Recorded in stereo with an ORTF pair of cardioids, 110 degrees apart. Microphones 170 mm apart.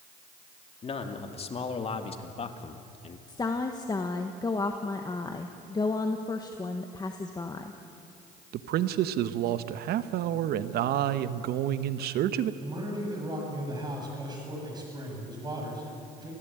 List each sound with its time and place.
0.8 s a man speaking: 35° left, 3 m
3.3 s a woman speaking: 25° left, 1.4 m
8.5 s a man speaking: 70° right, 1.1 m
12.6 s a man speaking: 25° right, 8 m